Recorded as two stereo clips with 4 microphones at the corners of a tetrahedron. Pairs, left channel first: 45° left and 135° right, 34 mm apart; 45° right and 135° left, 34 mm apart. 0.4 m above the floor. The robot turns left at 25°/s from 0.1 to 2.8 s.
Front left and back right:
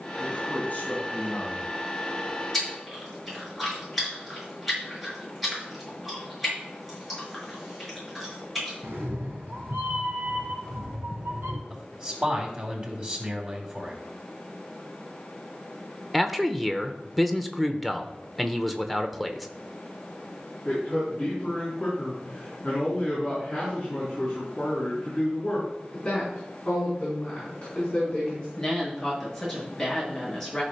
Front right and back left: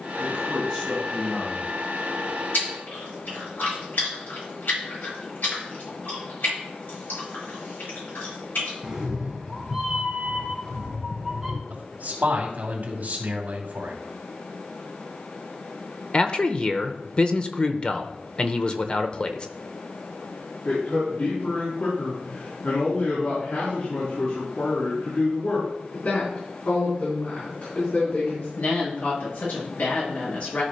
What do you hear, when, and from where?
0.2 s a man speaking: 40° left, 5.5 m; by 1.7 s straight ahead, 5.5 m
2.5 s chewing: 40° right, 5.5 m; by 8.7 s 45° right, 5.5 m
8.8 s a cat meowing: 145° right, 3.5 m
11.7 s a man speaking: 170° left, 3 m
16.1 s a man speaking: 40° right, 0.9 m
20.6 s a man speaking: 25° right, 5.5 m
25.9 s a woman speaking: 15° right, 4.5 m
28.6 s a woman speaking: 40° right, 6 m